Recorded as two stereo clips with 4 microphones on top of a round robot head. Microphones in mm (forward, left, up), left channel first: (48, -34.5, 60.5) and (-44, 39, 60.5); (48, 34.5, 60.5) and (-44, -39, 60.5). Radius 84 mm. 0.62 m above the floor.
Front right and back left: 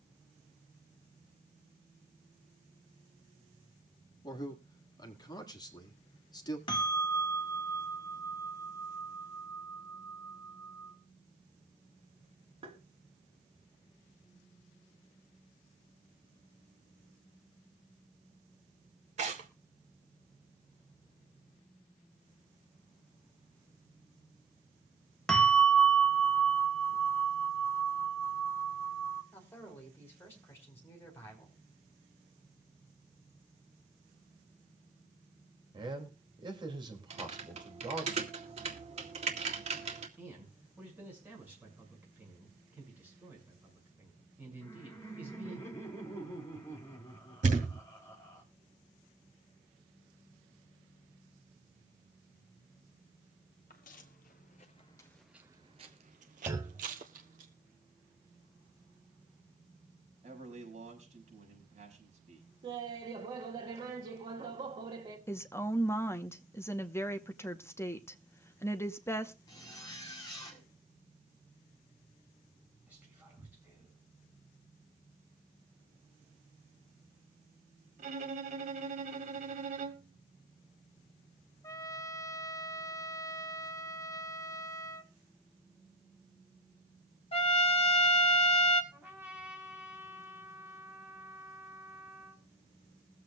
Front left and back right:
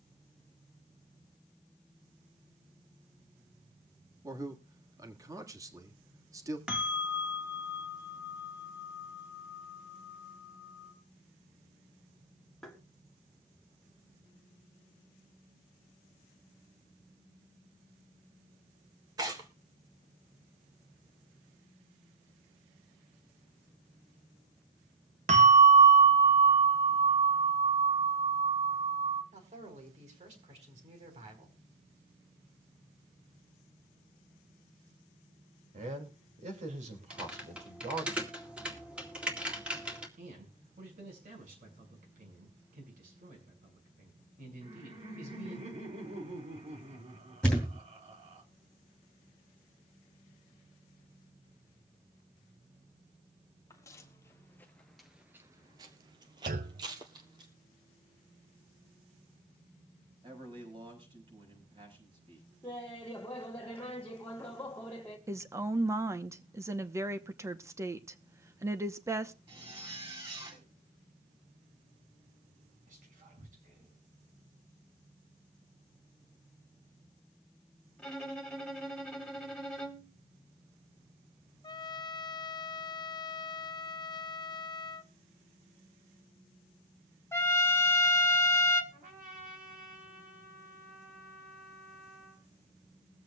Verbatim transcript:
or who unconsciously still thoroughly these first Christians knew their Bible. And if it is impossible to dogma, and what has been established by public opinion can be destroyed by public opinion, and indeed is being... Everly launched into an impassioned speech. His own mind is in a very perturbed state, and it is best...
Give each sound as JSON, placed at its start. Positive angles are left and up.
{"t": 4.2, "sound": "a man speaking", "azimuth_deg": -85, "distance_m": 1.7}
{"t": 6.7, "sound": "a bell", "azimuth_deg": -65, "distance_m": 1.6}
{"t": 12.6, "sound": "tapping", "azimuth_deg": 125, "distance_m": 1.6}
{"t": 19.2, "sound": "tearing paper", "azimuth_deg": 160, "distance_m": 1.8}
{"t": 25.3, "sound": "a bell", "azimuth_deg": -125, "distance_m": 1.5}
{"t": 29.3, "sound": "a man speaking", "azimuth_deg": -110, "distance_m": 4.0}
{"t": 35.7, "sound": "a man speaking", "azimuth_deg": -165, "distance_m": 2.5}
{"t": 37.1, "sound": "typing on a keyboard", "azimuth_deg": 140, "distance_m": 2.0}
{"t": 40.2, "sound": "a man speaking", "azimuth_deg": -145, "distance_m": 6.0}
{"t": 44.6, "sound": "laughter", "azimuth_deg": -105, "distance_m": 3.0}
{"t": 47.4, "sound": "a thud", "azimuth_deg": 125, "distance_m": 2.5}
{"t": 53.7, "sound": "footsteps", "azimuth_deg": -25, "distance_m": 1.1}
{"t": 56.5, "sound": "a clunk", "azimuth_deg": -150, "distance_m": 0.6}
{"t": 60.2, "sound": "a man speaking", "azimuth_deg": 170, "distance_m": 5.5}
{"t": 62.6, "sound": "laughter", "azimuth_deg": 110, "distance_m": 1.4}
{"t": 65.3, "sound": "a woman speaking", "azimuth_deg": -95, "distance_m": 1.0}
{"t": 69.5, "sound": "a zipper", "azimuth_deg": -95, "distance_m": 3.0}
{"t": 72.9, "sound": "whispering", "azimuth_deg": -140, "distance_m": 6.5}
{"t": 78.0, "sound": "a violin", "azimuth_deg": 125, "distance_m": 2.0}
{"t": 81.6, "sound": "a trumpet", "azimuth_deg": 10, "distance_m": 0.7}
{"t": 87.3, "sound": "a trumpet", "azimuth_deg": -25, "distance_m": 1.3}
{"t": 88.9, "sound": "a trumpet", "azimuth_deg": -140, "distance_m": 4.0}